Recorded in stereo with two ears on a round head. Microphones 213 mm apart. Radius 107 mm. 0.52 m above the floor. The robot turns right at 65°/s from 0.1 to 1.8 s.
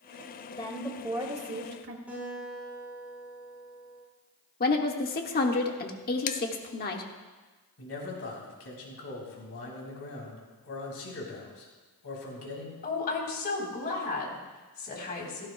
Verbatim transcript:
Then the poor deceived Princess. When it was the six hundred and eighty-sixth night, we never thought of catching cold from lying on the ground, or on cedar boughs, or from getting... Oh, I'm so glad, said Hyacinth.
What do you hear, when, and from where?
0.6 s a woman speaking: 155° left, 1.8 m; by 2.0 s 125° right, 1.8 m
2.1 s a guitar: 5° right (ahead or behind), 5 m
4.6 s a woman speaking: 40° left (ahead or behind), 1.3 m
6.3 s dishes clattering: 35° left (ahead or behind), 0.6 m
7.8 s a man speaking: 60° left (ahead or behind), 3.5 m
12.8 s a woman speaking: 40° left (ahead or behind), 3 m